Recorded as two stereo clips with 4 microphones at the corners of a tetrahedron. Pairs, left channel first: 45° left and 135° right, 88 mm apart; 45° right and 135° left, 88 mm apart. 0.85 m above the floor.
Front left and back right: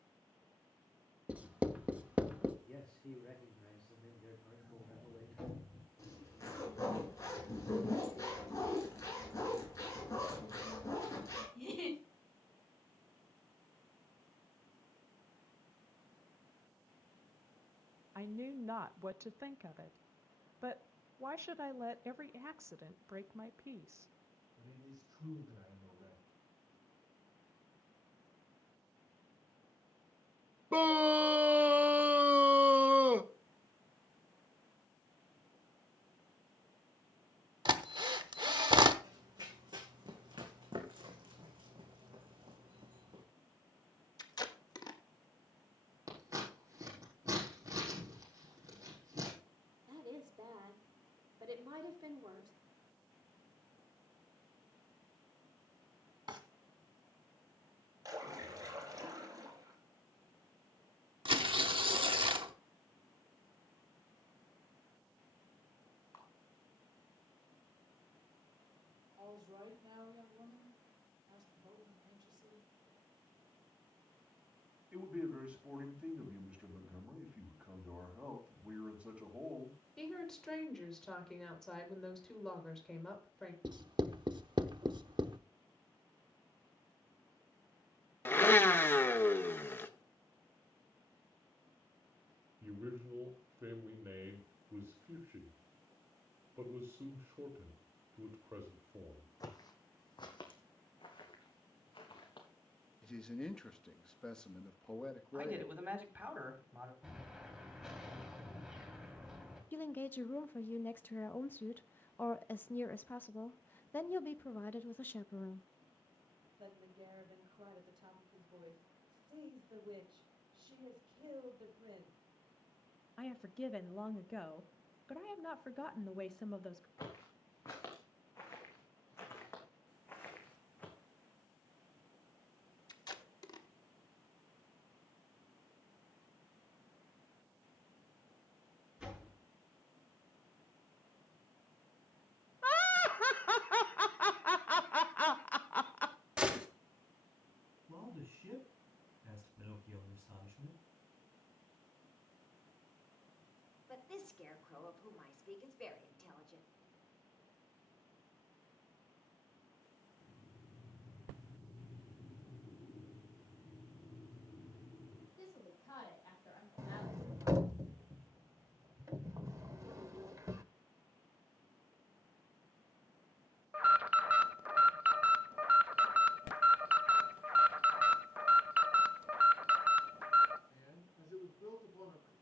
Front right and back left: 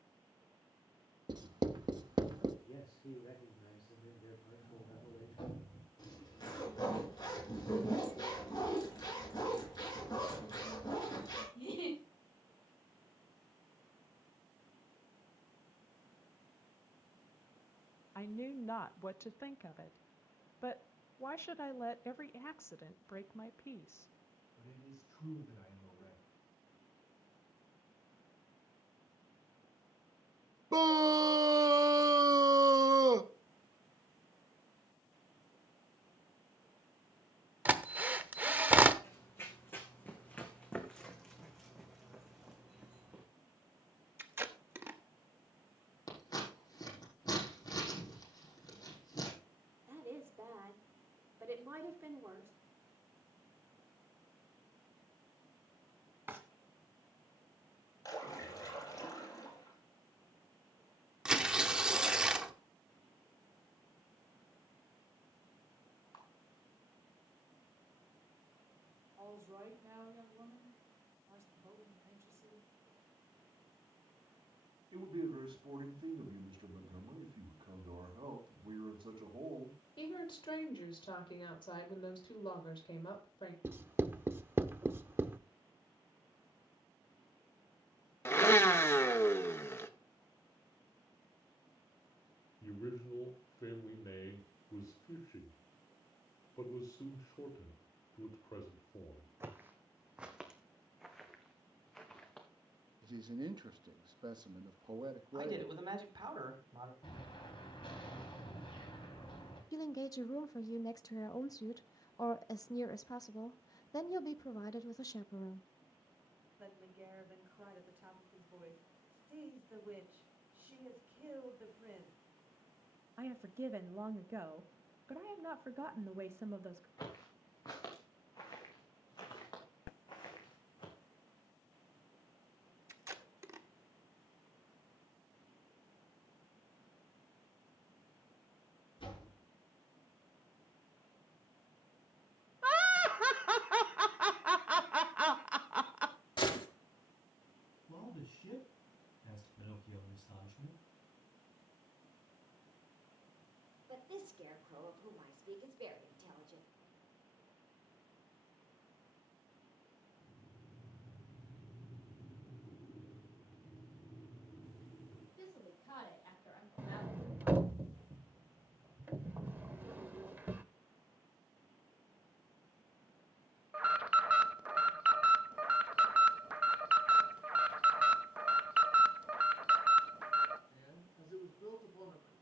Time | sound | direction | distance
1.3 | writing | 150° left | 1.1 m
2.6 | a man speaking | 35° right | 2 m
4.6 | a sliding door | 40° right | 8 m
6.0 | a zipper | 10° right | 6.5 m
11.6 | a giggle | 45° right | 6.5 m
18.1 | a woman speaking | 90° right | 0.6 m
24.6 | a man speaking | 95° right | 4 m
30.7 | a scream | 160° left | 0.6 m
37.6 | a drill | 155° right | 0.9 m
39.0 | running footsteps | 100° right | 2.5 m
44.2 | tape being pulled | 75° left | 1.1 m
46.1 | scissors | 85° right | 5.5 m
49.9 | a woman speaking | 165° right | 2.5 m
56.3 | a drawer | 160° right | 2.5 m
58.0 | a splash | 90° right | 6 m
61.2 | tearing paper | 145° right | 1.0 m
66.1 | a camera shutter | 10° right | 5.5 m
69.2 | a woman speaking | 165° right | 6.5 m
74.9 | a man speaking | 150° left | 5 m
80.0 | a woman speaking | 40° right | 3.5 m
83.6 | writing | 160° right | 0.9 m
88.2 | a blender | 5° right | 0.7 m
92.6 | a man speaking | 80° right | 2 m
99.4 | footsteps | 80° left | 1.7 m
103.0 | a man speaking | 125° left | 1.1 m
105.3 | a man speaking | 155° left | 3 m
107.0 | an explosion | 55° right | 3 m
109.7 | a woman speaking | 20° right | 0.7 m
116.6 | a woman speaking | 155° right | 4 m
123.2 | a woman speaking | 125° left | 1.0 m
127.0 | footsteps | 5° right | 4.5 m
132.9 | tape being pulled | 80° left | 1.3 m
139.0 | a door slam | 55° right | 9.5 m
142.6 | laughter | 85° left | 0.7 m
146.4 | a gunshot | 60° right | 1.6 m
147.9 | a man speaking | 70° right | 8 m
153.9 | a woman speaking | 125° left | 3 m
160.2 | breathing | straight ahead | 1.9 m
165.4 | a woman speaking | 5° right | 6 m
166.8 | a sliding door | 165° right | 0.7 m
173.7 | an alarm | 175° right | 0.8 m
180.7 | a man speaking | 5° right | 8.5 m